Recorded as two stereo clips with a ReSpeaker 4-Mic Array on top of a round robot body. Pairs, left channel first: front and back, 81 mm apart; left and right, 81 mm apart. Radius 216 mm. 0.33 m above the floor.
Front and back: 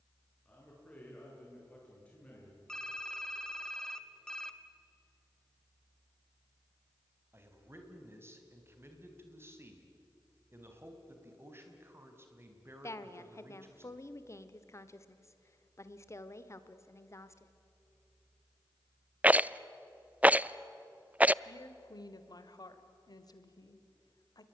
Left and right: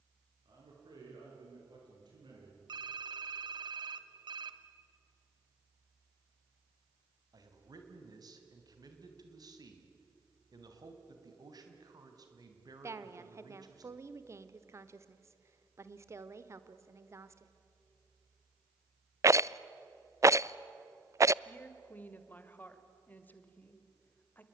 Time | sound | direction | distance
0.5 | a man speaking | 75° right | 10 m
2.7 | typing on a keyboard | 80° right | 1.3 m
7.3 | a man speaking | 120° right | 3.5 m
12.8 | a woman speaking | 45° right | 1.6 m
19.2 | a rattle | 115° right | 0.5 m
21.4 | a woman speaking | 25° left | 2 m